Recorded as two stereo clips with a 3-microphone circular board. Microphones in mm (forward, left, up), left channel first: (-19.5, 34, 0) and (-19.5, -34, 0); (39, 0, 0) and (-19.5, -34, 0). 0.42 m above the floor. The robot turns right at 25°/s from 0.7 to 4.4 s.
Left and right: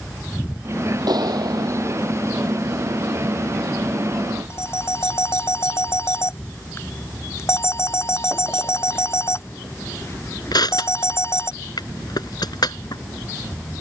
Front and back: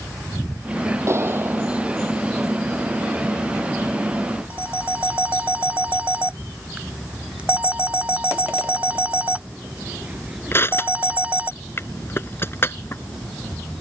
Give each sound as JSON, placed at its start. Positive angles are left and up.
{"t": 1.1, "sound": "a clap", "azimuth_deg": -100}
{"t": 4.5, "sound": "a phone ringing", "azimuth_deg": 140}
{"t": 10.5, "sound": "crushing", "azimuth_deg": 85}